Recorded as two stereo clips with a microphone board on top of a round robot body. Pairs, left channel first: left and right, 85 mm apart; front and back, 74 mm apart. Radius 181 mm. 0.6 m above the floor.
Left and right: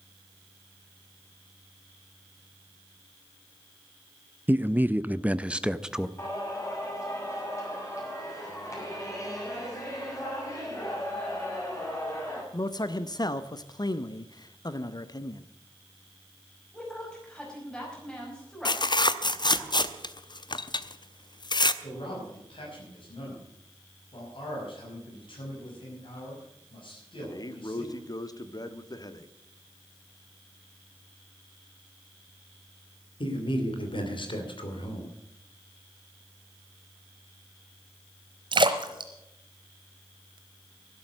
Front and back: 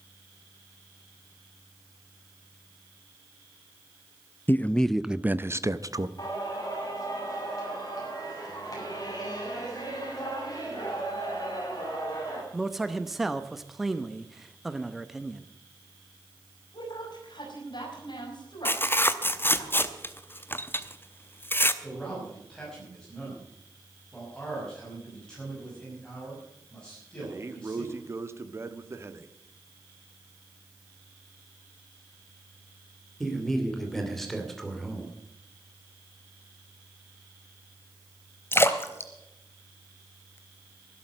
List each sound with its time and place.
4.5 s a man speaking: 40° right, 0.7 m; by 6.1 s 175° right, 0.9 m
6.2 s singing: 35° left, 6.5 m
12.5 s a man speaking: 95° left, 0.9 m
16.7 s a woman speaking: 10° left, 5 m
18.6 s tearing paper: 60° left, 0.8 m
21.8 s a man speaking: 80° left, 6 m
27.2 s a man speaking: 130° left, 1.3 m
33.2 s a man speaking: 85° left, 3 m
38.5 s a splash: 60° right, 0.8 m